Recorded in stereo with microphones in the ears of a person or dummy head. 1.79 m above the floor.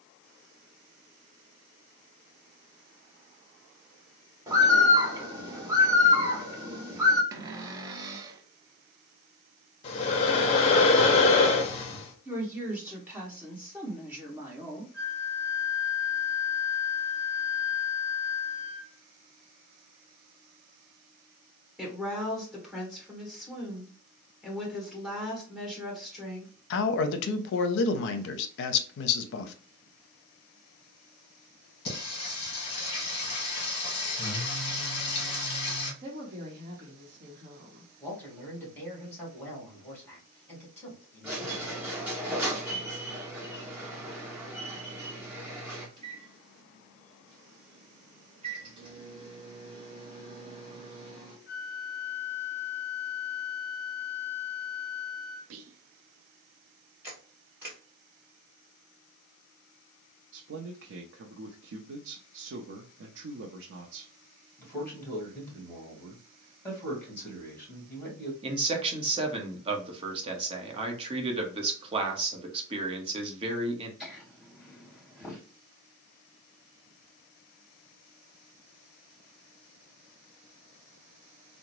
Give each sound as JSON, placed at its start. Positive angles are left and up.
{"t": 4.5, "sound": "a bird", "side_deg": -25, "distance_m": 1.4}
{"t": 7.3, "sound": "a cupboard door", "side_deg": -25, "distance_m": 0.6}
{"t": 9.8, "sound": "breathing", "side_deg": 30, "distance_m": 0.7}
{"t": 12.2, "sound": "a woman speaking", "side_deg": -10, "distance_m": 1.4}
{"t": 14.9, "sound": "a flute", "side_deg": 10, "distance_m": 1.5}
{"t": 21.8, "sound": "a woman speaking", "side_deg": -5, "distance_m": 1.9}
{"t": 26.7, "sound": "a man speaking", "side_deg": 60, "distance_m": 0.6}
{"t": 31.9, "sound": "singing", "side_deg": 25, "distance_m": 1.4}
{"t": 36.0, "sound": "a woman speaking", "side_deg": -45, "distance_m": 1.0}
{"t": 38.0, "sound": "a man speaking", "side_deg": 10, "distance_m": 1.9}
{"t": 41.2, "sound": "a squeak", "side_deg": -15, "distance_m": 1.4}
{"t": 46.0, "sound": "a microwave", "side_deg": -30, "distance_m": 1.5}
{"t": 51.5, "sound": "a flute", "side_deg": 10, "distance_m": 1.9}
{"t": 55.5, "sound": "whispering", "side_deg": -75, "distance_m": 0.7}
{"t": 57.0, "sound": "a camera shutter", "side_deg": -10, "distance_m": 2.0}
{"t": 60.3, "sound": "a man speaking", "side_deg": -70, "distance_m": 0.6}
{"t": 64.6, "sound": "a man speaking", "side_deg": 10, "distance_m": 2.0}
{"t": 68.4, "sound": "a man speaking", "side_deg": -30, "distance_m": 0.9}
{"t": 74.0, "sound": "laughter", "side_deg": 0, "distance_m": 2.5}